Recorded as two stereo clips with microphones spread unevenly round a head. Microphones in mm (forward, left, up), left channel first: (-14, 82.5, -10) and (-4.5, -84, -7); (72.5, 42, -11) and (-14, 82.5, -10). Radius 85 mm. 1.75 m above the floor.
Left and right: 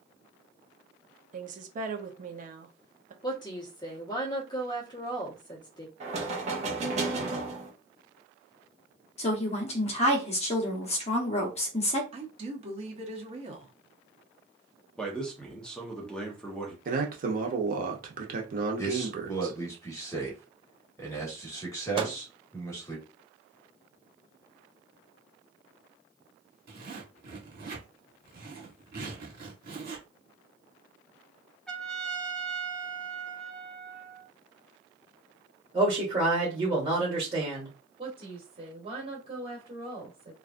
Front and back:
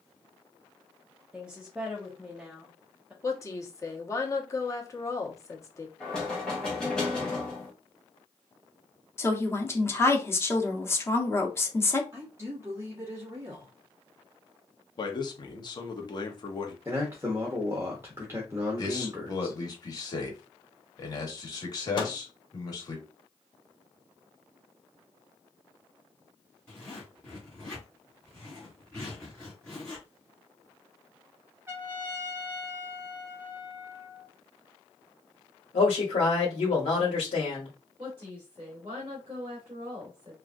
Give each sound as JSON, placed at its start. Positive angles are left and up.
{"t": 1.3, "sound": "a woman speaking", "azimuth_deg": -125, "distance_m": 0.8}
{"t": 3.2, "sound": "a woman speaking", "azimuth_deg": 30, "distance_m": 1.2}
{"t": 6.0, "sound": "knocking", "azimuth_deg": -105, "distance_m": 1.0}
{"t": 9.2, "sound": "a woman speaking", "azimuth_deg": 40, "distance_m": 1.1}
{"t": 12.1, "sound": "a woman speaking", "azimuth_deg": -135, "distance_m": 1.1}
{"t": 15.0, "sound": "a man speaking", "azimuth_deg": 10, "distance_m": 0.9}
{"t": 16.9, "sound": "a man speaking", "azimuth_deg": -130, "distance_m": 0.9}
{"t": 18.8, "sound": "a man speaking", "azimuth_deg": 20, "distance_m": 1.4}
{"t": 22.0, "sound": "a microwave", "azimuth_deg": -40, "distance_m": 0.7}
{"t": 26.7, "sound": "a zipper", "azimuth_deg": -105, "distance_m": 2.0}
{"t": 31.7, "sound": "a trumpet", "azimuth_deg": 175, "distance_m": 1.2}
{"t": 35.7, "sound": "a man speaking", "azimuth_deg": -20, "distance_m": 1.3}
{"t": 38.0, "sound": "a woman speaking", "azimuth_deg": -145, "distance_m": 1.3}